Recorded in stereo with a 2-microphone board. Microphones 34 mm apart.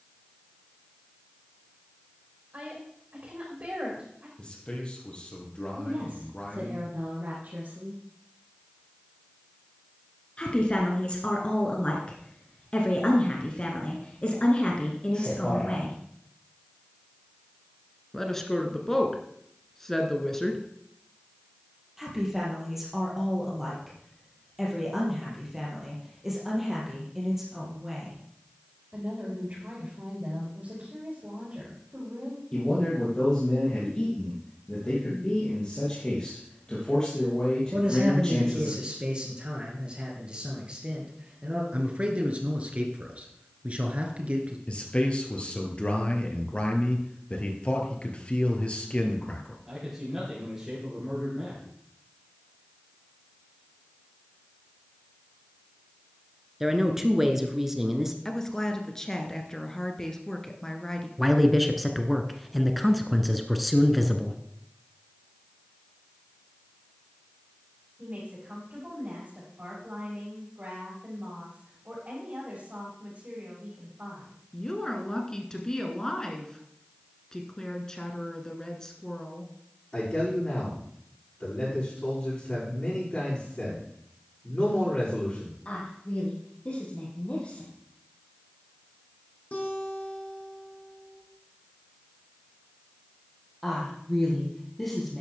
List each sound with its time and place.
2.5 s a woman speaking: 45° right (ahead or behind), 6.5 m
4.4 s a man speaking: 25° left (ahead or behind), 3 m
5.8 s a woman speaking: 50° right (ahead or behind), 4 m
10.4 s a woman speaking: 30° left (ahead or behind), 1.8 m
15.1 s a man speaking: 25° left (ahead or behind), 3 m
18.1 s a woman speaking: 10° left (ahead or behind), 1.4 m
22.0 s a woman speaking: 5° right (ahead or behind), 3.5 m
28.9 s a woman speaking: 45° right (ahead or behind), 6.5 m
32.5 s a man speaking: 25° left (ahead or behind), 3.5 m
37.7 s a man speaking: 25° right (ahead or behind), 2.5 m
41.7 s a man speaking: 40° right (ahead or behind), 1.9 m
44.7 s a man speaking: 30° left (ahead or behind), 2 m
49.7 s a man speaking: 15° right (ahead or behind), 4 m
56.6 s a woman speaking: 10° right (ahead or behind), 1.4 m
58.2 s a woman speaking: 15° left (ahead or behind), 1.5 m
61.2 s a man speaking: centre (ahead or behind), 1.1 m
68.0 s a woman speaking: 40° right (ahead or behind), 7 m
74.5 s a woman speaking: 20° left (ahead or behind), 1.5 m
79.9 s a man speaking: 30° left (ahead or behind), 7.5 m
85.7 s a woman speaking: 40° left (ahead or behind), 4 m
89.5 s a guitar: 40° left (ahead or behind), 3.5 m
93.6 s a woman speaking: 5° left (ahead or behind), 4 m